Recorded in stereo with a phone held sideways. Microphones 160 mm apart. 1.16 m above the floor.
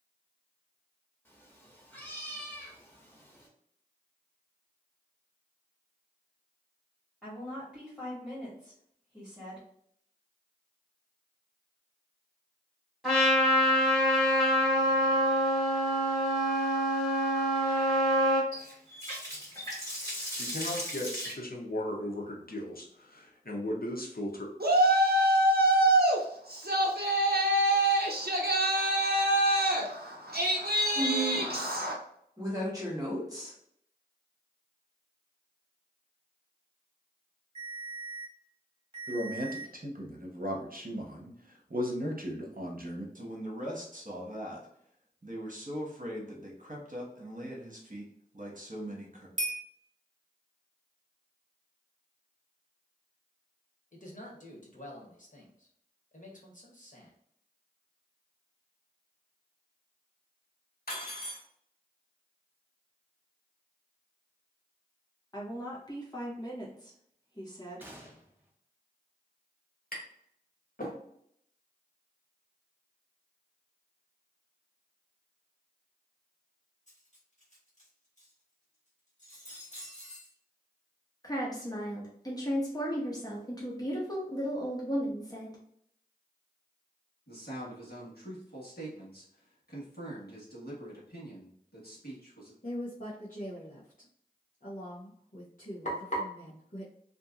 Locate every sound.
1.2 s a cat meowing: 10° left (ahead or behind), 0.8 m
7.2 s a woman speaking: centre (ahead or behind), 1.7 m
13.0 s a trumpet: centre (ahead or behind), 1.1 m
18.5 s a running tap: 20° left (ahead or behind), 1.7 m
20.3 s a man speaking: 65° left (ahead or behind), 0.6 m
24.6 s a shout: 75° right (ahead or behind), 0.5 m
30.9 s a woman speaking: 20° right (ahead or behind), 1.3 m
37.5 s a ringtone: 40° right (ahead or behind), 1.7 m
39.1 s a man speaking: 65° right (ahead or behind), 0.7 m
43.1 s a man speaking: 55° right (ahead or behind), 0.8 m
49.4 s a bell: 50° right (ahead or behind), 0.7 m
53.9 s a man speaking: 55° left (ahead or behind), 0.8 m
60.9 s cutlery clinking: 80° left, 1.6 m
65.3 s a woman speaking: 25° left (ahead or behind), 1.0 m
67.8 s a gunshot: 10° right (ahead or behind), 0.5 m
69.9 s tapping: 60° left (ahead or behind), 0.9 m
76.9 s cutlery clinking: 50° left (ahead or behind), 1.2 m
81.2 s a woman speaking: 25° left (ahead or behind), 0.6 m
87.3 s a man speaking: 75° left (ahead or behind), 1.3 m
92.6 s a woman speaking: 55° left (ahead or behind), 0.7 m
95.8 s frying: 45° left (ahead or behind), 1.1 m